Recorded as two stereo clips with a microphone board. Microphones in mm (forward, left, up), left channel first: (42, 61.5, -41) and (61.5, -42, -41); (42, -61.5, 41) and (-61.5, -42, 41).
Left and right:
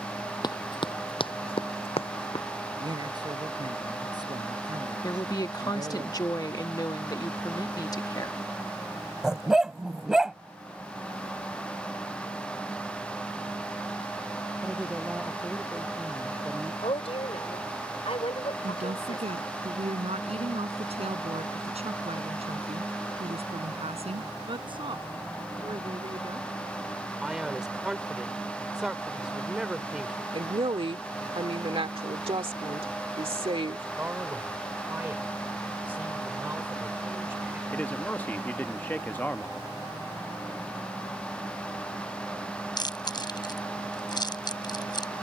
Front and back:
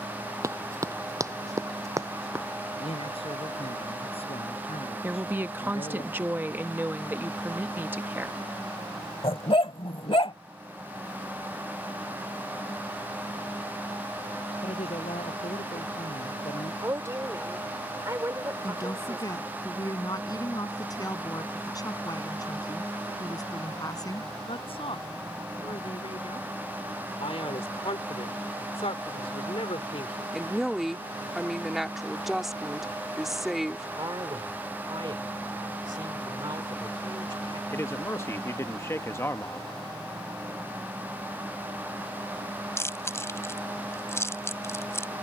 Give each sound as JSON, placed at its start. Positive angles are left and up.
{"t": 0.4, "sound": "running footsteps", "azimuth_deg": 130}
{"t": 2.8, "sound": "a man speaking", "azimuth_deg": -35}
{"t": 5.0, "sound": "a woman speaking", "azimuth_deg": 110}
{"t": 9.2, "sound": "a dog barking", "azimuth_deg": 5}
{"t": 14.6, "sound": "a man speaking", "azimuth_deg": 5}
{"t": 16.8, "sound": "a woman speaking", "azimuth_deg": 110}
{"t": 18.6, "sound": "a woman speaking", "azimuth_deg": -65}
{"t": 24.4, "sound": "a woman speaking", "azimuth_deg": -40}
{"t": 27.2, "sound": "a man speaking", "azimuth_deg": 5}
{"t": 30.3, "sound": "a woman speaking", "azimuth_deg": -105}
{"t": 34.0, "sound": "a man speaking", "azimuth_deg": -150}
{"t": 37.7, "sound": "a man speaking", "azimuth_deg": 35}
{"t": 42.8, "sound": "chewing", "azimuth_deg": 55}